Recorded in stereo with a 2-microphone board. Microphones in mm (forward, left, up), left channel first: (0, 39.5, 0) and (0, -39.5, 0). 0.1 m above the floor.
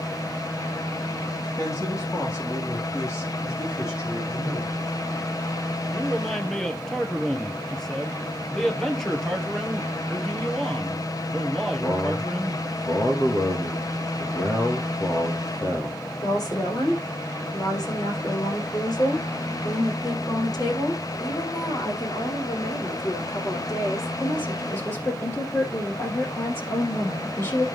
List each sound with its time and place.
1.6 s a man speaking: 40° left (ahead or behind), 4 m
5.9 s a man speaking: 5° left (ahead or behind), 1.6 m
11.8 s a man speaking: 40° left (ahead or behind), 2 m
16.2 s a woman speaking: 55° left (ahead or behind), 5 m
21.2 s a woman speaking: 50° left (ahead or behind), 4.5 m
24.2 s a woman speaking: 35° left (ahead or behind), 4.5 m